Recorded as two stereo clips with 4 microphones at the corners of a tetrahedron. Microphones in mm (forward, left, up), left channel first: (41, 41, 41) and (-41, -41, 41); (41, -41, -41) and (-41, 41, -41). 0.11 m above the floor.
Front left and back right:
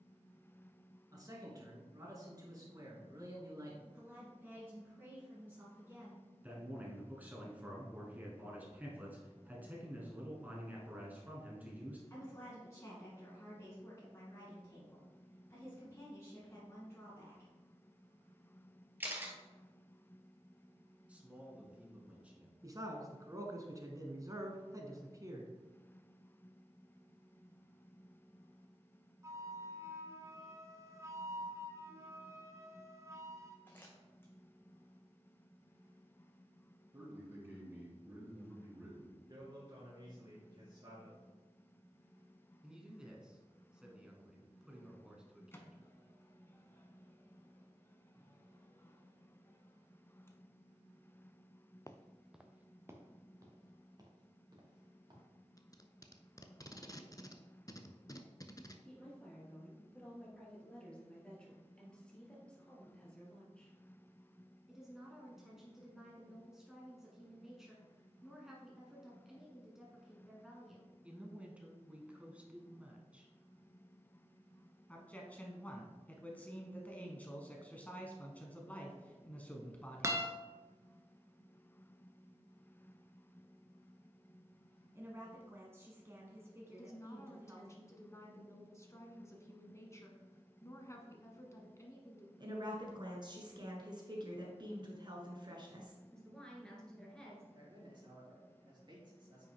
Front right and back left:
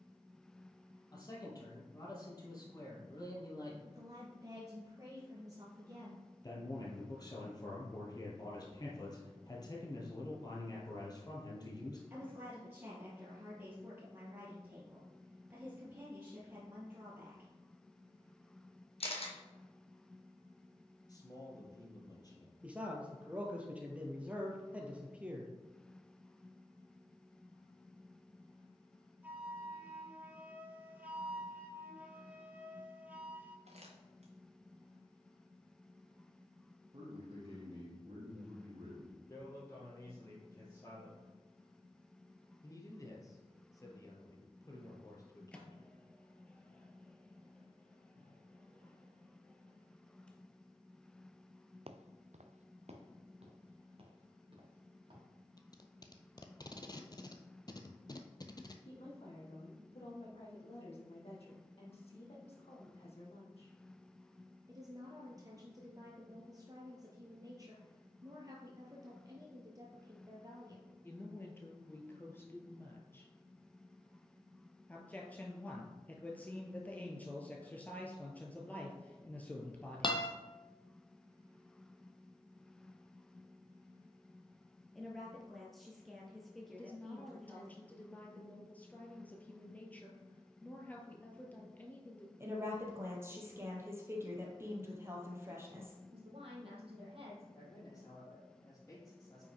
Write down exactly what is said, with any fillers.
A second turn brought us into a square brilliantly lighted. The lad begged and prayed for himself again. That morning, the bookselling firm where he had bought his pamphlets had taken his little binding apparatus from him to use. I was glad of a check after a hard day's work at my writing table, but his companionship had one drawback. Small the theme of my chant. Besides, the Carocus which had been reserved had disappeared. Hardly think ate me, written never to written. Joe looked on uneasily with his father. Can you do this? Said the young lady, putting her horse to a canter. Keep my fire going, put all my private letters in my bedroom, and see that Miss Holland has her lunch. It is not our intention to deny the noble strivings of human nature, nor have we ever done anything to deprecate their value. In the winter, we coasted much. Objection one. It would seem that the angels exercise functions of life in assumed bodies. In a rapid glance, she scanned his figure that beamed with intelligence. It is not our intention to deny the noble strivings of human nature, nor have we ever done anything to... In a rapid glance, she scanned his figure that beamed with health and freshness. As the wine mounted to their heads... Their goodness, however, has baked success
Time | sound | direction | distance
1.1 | a man speaking | 90° right | 2.5 m
3.9 | a woman speaking | 165° left | 2.0 m
6.4 | a man speaking | 70° right | 1.6 m
12.1 | a woman speaking | 85° left | 1.8 m
19.0 | a camera shutter | 65° right | 1.4 m
21.1 | a man speaking | 65° right | 1.7 m
22.6 | a man speaking | 155° right | 1.2 m
29.2 | a flute | 165° right | 1.0 m
33.7 | crumpling | 120° left | 2.0 m
36.9 | a man speaking | 155° left | 3 m
39.3 | a man speaking | 95° right | 2 m
42.6 | a man speaking | 60° right | 1.4 m
45.5 | a microwave | 20° left | 0.9 m
51.9 | footsteps | 105° left | 0.6 m
55.6 | tape being pulled | 5° right | 0.6 m
58.9 | a woman speaking | 35° right | 2.5 m
64.7 | a woman speaking | 140° left | 1.2 m
71.0 | a woman speaking | 75° right | 1.1 m
74.9 | a man speaking | 5° right | 1.1 m
80.0 | a guitar | 75° right | 1.0 m
85.0 | a woman speaking | 130° right | 1.1 m
86.7 | a woman speaking | 15° left | 1.2 m
92.4 | a woman speaking | 165° right | 1.8 m
96.1 | a woman speaking | 130° left | 2.5 m
97.5 | a man speaking | 95° right | 3 m